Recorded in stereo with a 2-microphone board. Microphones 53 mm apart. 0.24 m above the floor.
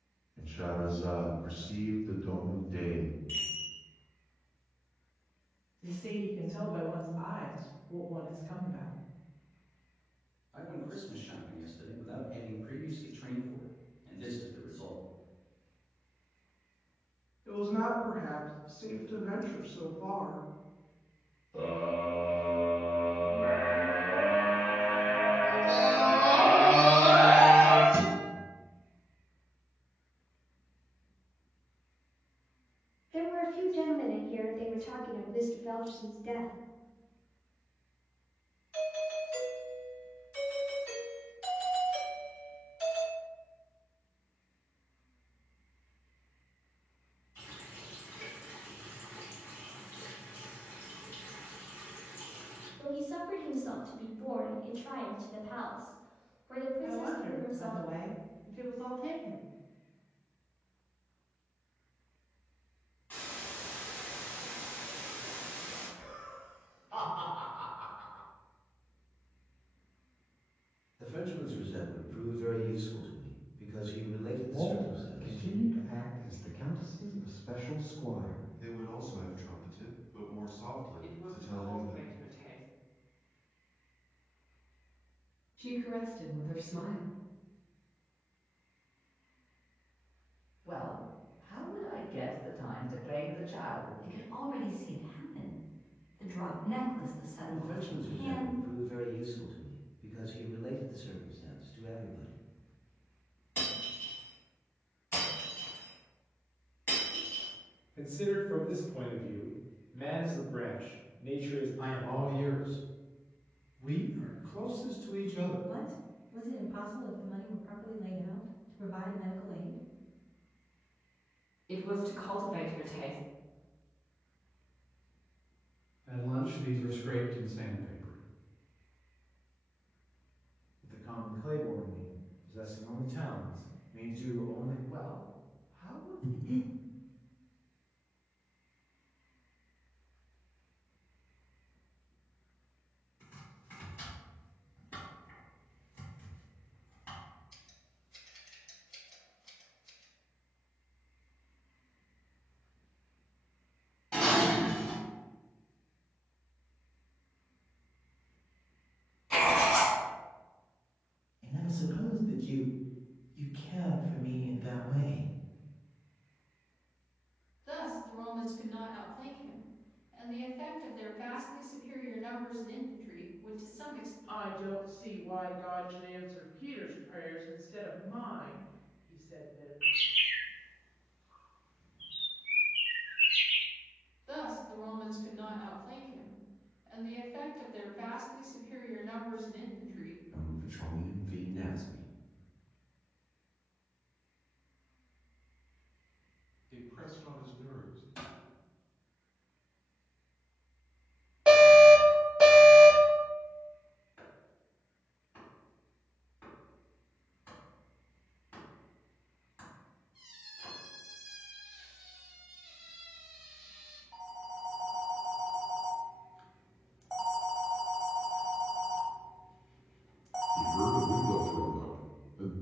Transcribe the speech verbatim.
And Shahrazad perceived the dawn of day. They say you can tell by one's eyes what one is coming on. I went Christmas shopping yesterday without having previously trained for it, and this is the result. It was not, perhaps, safe to venture so far. There were a few gentlemen in here, and they were talking of Mister Felgerson's death. So he suffered himself to be borne in triumph to the palace, where the princess I wonder, threw herself... by the way, if it was all taken. The Frenchman's resentment proved very useful to me, because he related the Walter circumstance. Continued to act as the Countess's especial squire. They would also have trumpeted, but more softly, it was to tell him that... to her taste. She caressed him with her smile. Well, how would I guess the time to claim the child? I could already see it happen. The dropped necklace, the sudden the Frenchman's hand... resentment proved very useful to me, because he related the circumstance to everybody. Considered from this point of view, man is the branch, nature is... I am all ears. We are closest to each other. What? Was it impossible, if the money were properly laid out, to provide medical aid? It was to cultivate her taste. At lunch, these were scraped and sandpapered. But the common Claiborne mean, possessing only talents, means you only... Well, how would... I never supposed that you... you cared for me in that way. Thus, the Romans could not outflank him, and the effect of their vastly superior numbers in infantry would to some extent... I don't see why God should answer Peter's prayers instead of mine. He said that... Thus, the Romans could not outflank him, and the effect of their vastly superior numbers in infantry... Um, Patronium v. Nasby. It pressed on his nerves. He heard a window thrown up.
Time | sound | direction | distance
0.4 | a man speaking | 20° right (ahead or behind) | 1.6 m
3.3 | a chime | 50° left (ahead or behind) | 1.7 m
5.8 | a woman speaking | 30° right (ahead or behind) | 1.2 m
10.5 | a man speaking | centre (ahead or behind) | 1.4 m
17.4 | a woman speaking | 20° left (ahead or behind) | 1.7 m
21.5 | a scream | 45° left (ahead or behind) | 1.3 m
27.9 | a guitar | 65° right (ahead or behind) | 0.5 m
33.1 | a woman speaking | 10° left (ahead or behind) | 1.0 m
38.7 | a doorbell | 25° left (ahead or behind) | 1.9 m
41.4 | a doorbell | 5° right (ahead or behind) | 1.4 m
47.4 | a running tap | 55° left (ahead or behind) | 1.8 m
52.8 | a woman speaking | 15° right (ahead or behind) | 1.0 m
56.8 | a woman speaking | 10° left (ahead or behind) | 1.1 m
63.1 | a hiss | 40° left (ahead or behind) | 1.5 m
66.0 | laughter | 20° right (ahead or behind) | 1.0 m
71.0 | a man speaking | 5° left (ahead or behind) | 1.7 m
74.5 | a man speaking | 30° left (ahead or behind) | 1.3 m
78.6 | a man speaking | 40° left (ahead or behind) | 1.9 m
81.0 | a woman speaking | 15° right (ahead or behind) | 1.0 m
85.6 | a woman speaking | 55° left (ahead or behind) | 1.5 m
90.7 | a man speaking | 20° left (ahead or behind) | 1.3 m
94.0 | a woman speaking | 30° left (ahead or behind) | 1.6 m
97.5 | a man speaking | 10° left (ahead or behind) | 1.2 m
103.6 | breaking glass | 50° left (ahead or behind) | 1.2 m
108.0 | a man speaking | 30° left (ahead or behind) | 1.1 m
111.8 | a man speaking | 20° left (ahead or behind) | 1.8 m
115.7 | a woman speaking | 30° left (ahead or behind) | 1.9 m
121.7 | a woman speaking | 15° left (ahead or behind) | 1.0 m
126.1 | a man speaking | centre (ahead or behind) | 1.0 m
130.8 | a man speaking | 25° left (ahead or behind) | 1.4 m
134.9 | a man speaking | 50° left (ahead or behind) | 1.4 m
136.2 | breathing | 25° left (ahead or behind) | 1.4 m
143.2 | chopping | 35° left (ahead or behind) | 1.6 m
147.5 | scissors | 5° left (ahead or behind) | 0.7 m
154.1 | dishes clattering | 20° left (ahead or behind) | 0.9 m
159.3 | writing | 15° left (ahead or behind) | 1.4 m
161.4 | a man speaking | 10° left (ahead or behind) | 1.1 m
167.7 | a woman speaking | 10° left (ahead or behind) | 1.5 m
174.3 | a woman speaking | 30° left (ahead or behind) | 1.8 m
179.8 | a bird | 10° left (ahead or behind) | 1.3 m
184.3 | a woman speaking | 20° right (ahead or behind) | 0.9 m
190.3 | a man speaking | 20° left (ahead or behind) | 1.0 m
196.7 | a woman speaking | 35° left (ahead or behind) | 1.9 m
198.2 | a pop | 30° left (ahead or behind) | 1.3 m
201.5 | an alarm | 20° right (ahead or behind) | 0.9 m
204.2 | chopping | 40° left (ahead or behind) | 2.0 m
210.2 | a squeak | 10° right (ahead or behind) | 0.9 m
214.1 | a phone ringing | 5° right (ahead or behind) | 0.6 m
220.6 | a man speaking | 5° left (ahead or behind) | 1.0 m